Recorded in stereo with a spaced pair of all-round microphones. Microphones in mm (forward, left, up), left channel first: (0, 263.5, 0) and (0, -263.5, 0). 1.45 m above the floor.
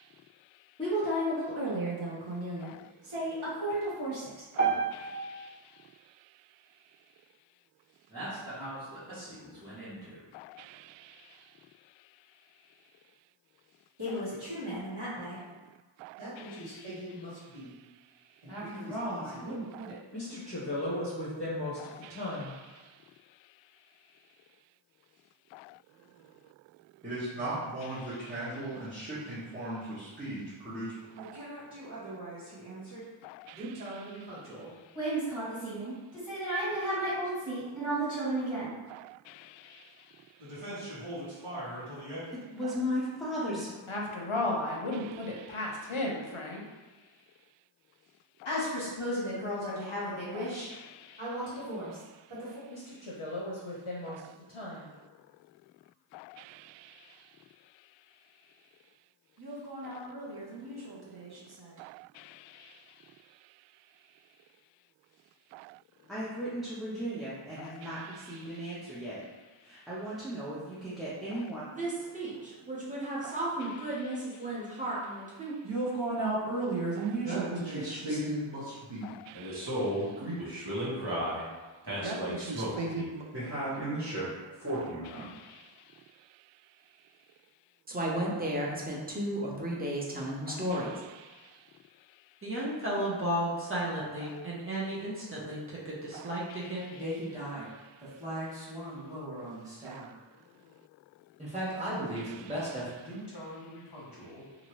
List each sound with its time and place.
0.8 s a woman speaking: 10° left (ahead or behind), 0.6 m; by 4.5 s 75° right (ahead or behind), 1.7 m
4.6 s a piano: 40° left (ahead or behind), 0.9 m
8.1 s a man speaking: 25° right (ahead or behind), 1.4 m
14.0 s a woman speaking: 55° right (ahead or behind), 1.2 m
16.2 s a man speaking: 75° right (ahead or behind), 1.7 m
18.5 s a woman speaking: 75° right (ahead or behind), 1.6 m
20.1 s a woman speaking: 25° left (ahead or behind), 0.6 m
27.0 s a man speaking: 20° right (ahead or behind), 1.1 m
31.1 s a woman speaking: 40° right (ahead or behind), 0.8 m
33.5 s a man speaking: 15° right (ahead or behind), 1.1 m
35.0 s a woman speaking: 75° right (ahead or behind), 2.0 m
40.4 s a man speaking: 85° right, 1.3 m
42.3 s a woman speaking: centre (ahead or behind), 0.9 m
43.9 s a woman speaking: 75° left (ahead or behind), 0.6 m
48.5 s a woman speaking: 65° left (ahead or behind), 0.8 m
51.2 s a woman speaking: 85° right, 1.4 m
52.7 s a woman speaking: 75° left (ahead or behind), 0.6 m
59.4 s a woman speaking: 50° right (ahead or behind), 0.8 m
66.1 s a woman speaking: centre (ahead or behind), 0.5 m
71.7 s a woman speaking: 15° right (ahead or behind), 0.8 m
75.6 s a woman speaking: 35° right (ahead or behind), 0.6 m
77.2 s a man speaking: 60° right (ahead or behind), 0.9 m
79.3 s a man speaking: 50° right (ahead or behind), 1.1 m
82.0 s a man speaking: 60° right (ahead or behind), 0.5 m
83.3 s a man speaking: 25° right (ahead or behind), 1.1 m
87.9 s a woman speaking: 20° right (ahead or behind), 0.6 m
92.4 s a woman speaking: 25° right (ahead or behind), 0.7 m
96.9 s a woman speaking: 5° right (ahead or behind), 1.3 m
101.4 s a man speaking: 15° right (ahead or behind), 1.2 m
103.0 s a man speaking: 55° left (ahead or behind), 0.9 m